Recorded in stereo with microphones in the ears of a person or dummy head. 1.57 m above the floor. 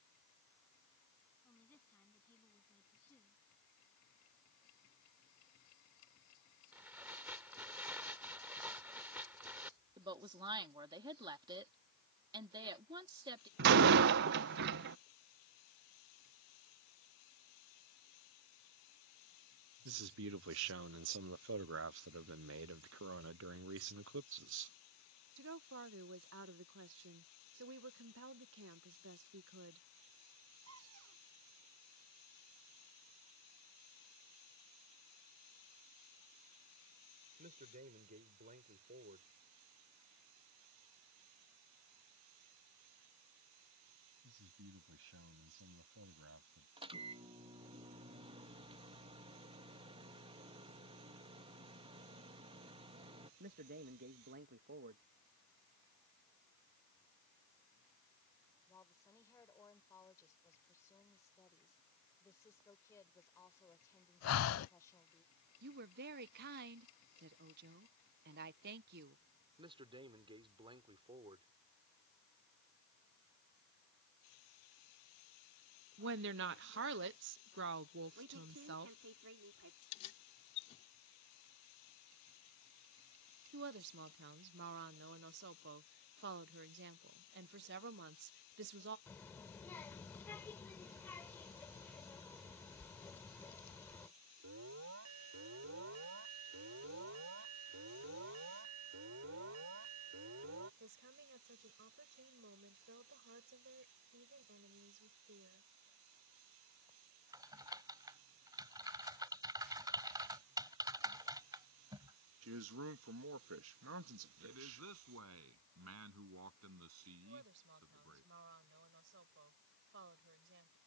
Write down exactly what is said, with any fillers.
Ông ấy rất chán được thay đồ dài tí xỉu. The boat was lying where they had left it, and they at once stepped in. This is beautifully shown in some of the photographs that have been made of the corona during recent eclipses. To go farther was out of the question, so we were compelled to camp as best we could. Mister Damon gazed blankly forward. This is beautifully shown in some of the photographs of... Mister Damon gazed blankly forward. While the sunny-haired ornithologist was pursuing his studies, the Cisco Kid was also attending to professional duty. You were very kind, said Ojo, and I thank you. Mister Damon gazed blankly forward. When they're not harlots, growled Wolf to himself. Two other small towns, Maurano and Osopo, followed her example, and for several months this was all. His coming at such an opportune moment filled the hearts of their heathen enemies with fear. Is room for more fish, mountains of fish. It is this way, man who walked in the sea. Two other small towns, Maurano and Osopo, followed her example.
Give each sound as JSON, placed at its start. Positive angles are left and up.
{"t": 1.4, "sound": "a woman speaking", "side_deg": 10}
{"t": 6.7, "sound": "tearing paper", "side_deg": -10}
{"t": 10.0, "sound": "a woman speaking", "side_deg": -25}
{"t": 13.6, "sound": "a door slam", "side_deg": -60}
{"t": 19.9, "sound": "a man speaking", "side_deg": -70}
{"t": 25.4, "sound": "a woman speaking", "side_deg": -70}
{"t": 30.7, "sound": "a cupboard door", "side_deg": -90}
{"t": 37.4, "sound": "a man speaking", "side_deg": -45}
{"t": 44.2, "sound": "a man speaking", "side_deg": -75}
{"t": 46.8, "sound": "a microwave", "side_deg": -30}
{"t": 53.4, "sound": "a man speaking", "side_deg": -55}
{"t": 58.7, "sound": "a woman speaking", "side_deg": 15}
{"t": 64.2, "sound": "breathing", "side_deg": 85}
{"t": 65.6, "sound": "a woman speaking", "side_deg": -55}
{"t": 69.6, "sound": "a man speaking", "side_deg": -30}
{"t": 76.0, "sound": "a woman speaking", "side_deg": -60}
{"t": 78.2, "sound": "a woman speaking", "side_deg": -75}
{"t": 79.8, "sound": "keys jangling", "side_deg": 35}
{"t": 83.5, "sound": "a woman speaking", "side_deg": -60}
{"t": 89.1, "sound": "a child speaking", "side_deg": 15}
{"t": 94.4, "sound": "an alarm", "side_deg": -85}
{"t": 100.8, "sound": "a woman speaking", "side_deg": -65}
{"t": 107.3, "sound": "typing on a keyboard", "side_deg": -20}
{"t": 112.4, "sound": "a man speaking", "side_deg": -80}
{"t": 114.4, "sound": "a man speaking", "side_deg": -90}
{"t": 117.2, "sound": "a woman speaking", "side_deg": -65}